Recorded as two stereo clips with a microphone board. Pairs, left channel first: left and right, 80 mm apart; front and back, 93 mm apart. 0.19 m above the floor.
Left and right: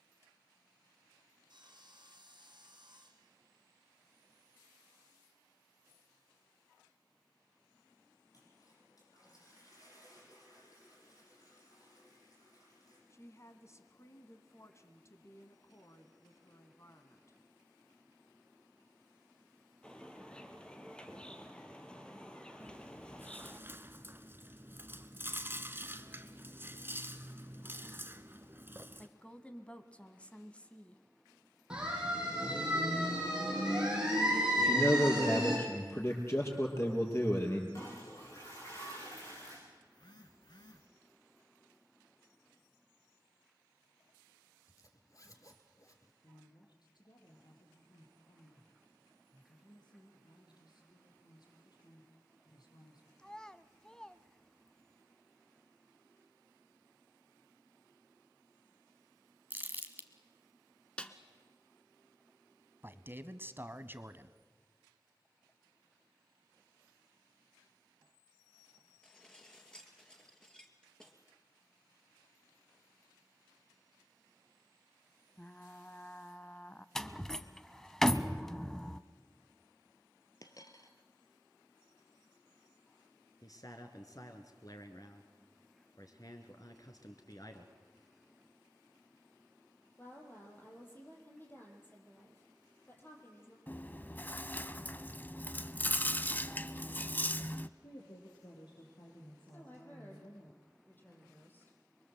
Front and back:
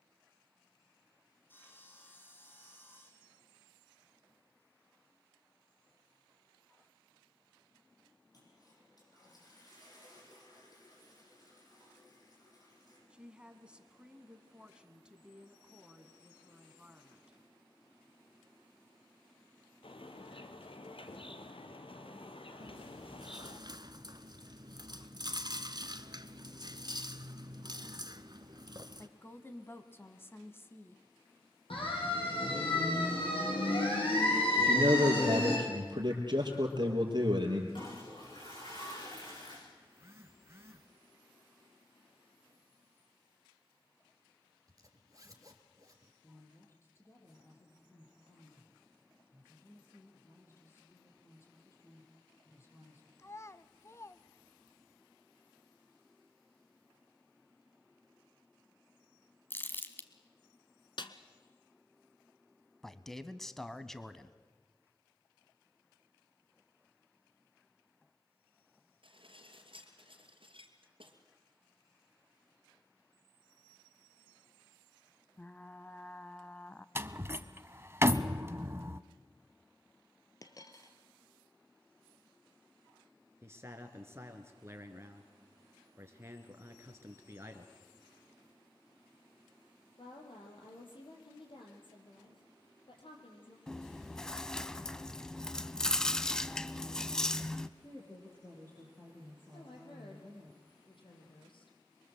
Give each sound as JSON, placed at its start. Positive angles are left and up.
{"t": 1.5, "sound": "sawing", "azimuth_deg": -65, "distance_m": 3.5}
{"t": 8.3, "sound": "a toilet flushing", "azimuth_deg": 45, "distance_m": 7.5}
{"t": 13.1, "sound": "a woman speaking", "azimuth_deg": 105, "distance_m": 1.6}
{"t": 19.8, "sound": "a bird", "azimuth_deg": 10, "distance_m": 1.7}
{"t": 22.6, "sound": "chewing", "azimuth_deg": -150, "distance_m": 1.0}
{"t": 29.0, "sound": "a woman speaking", "azimuth_deg": 30, "distance_m": 1.4}
{"t": 31.7, "sound": "a siren", "azimuth_deg": -15, "distance_m": 7.5}
{"t": 34.6, "sound": "a man speaking", "azimuth_deg": 145, "distance_m": 5.0}
{"t": 37.8, "sound": "a toilet flushing", "azimuth_deg": 40, "distance_m": 10.0}
{"t": 39.9, "sound": "a phone buzzing", "azimuth_deg": 120, "distance_m": 2.0}
{"t": 44.7, "sound": "a zipper", "azimuth_deg": 130, "distance_m": 2.5}
{"t": 46.2, "sound": "a woman speaking", "azimuth_deg": 60, "distance_m": 6.5}
{"t": 53.2, "sound": "a child speaking", "azimuth_deg": 15, "distance_m": 0.7}
{"t": 59.5, "sound": "crumpling", "azimuth_deg": -45, "distance_m": 1.5}
{"t": 61.0, "sound": "a snare drum", "azimuth_deg": 15, "distance_m": 1.4}
{"t": 62.8, "sound": "a man speaking", "azimuth_deg": -80, "distance_m": 1.3}
{"t": 69.0, "sound": "dishes clattering", "azimuth_deg": 170, "distance_m": 3.0}
{"t": 75.4, "sound": "frying", "azimuth_deg": 50, "distance_m": 0.8}
{"t": 77.0, "sound": "a door slam", "azimuth_deg": 165, "distance_m": 0.8}
{"t": 80.4, "sound": "a dropped coin", "azimuth_deg": 50, "distance_m": 2.0}
{"t": 83.4, "sound": "a man speaking", "azimuth_deg": 120, "distance_m": 3.0}
{"t": 90.0, "sound": "a woman speaking", "azimuth_deg": 25, "distance_m": 5.5}
{"t": 93.7, "sound": "chewing", "azimuth_deg": 70, "distance_m": 0.7}
{"t": 97.8, "sound": "a woman speaking", "azimuth_deg": 65, "distance_m": 5.0}
{"t": 99.5, "sound": "a woman speaking", "azimuth_deg": 25, "distance_m": 6.0}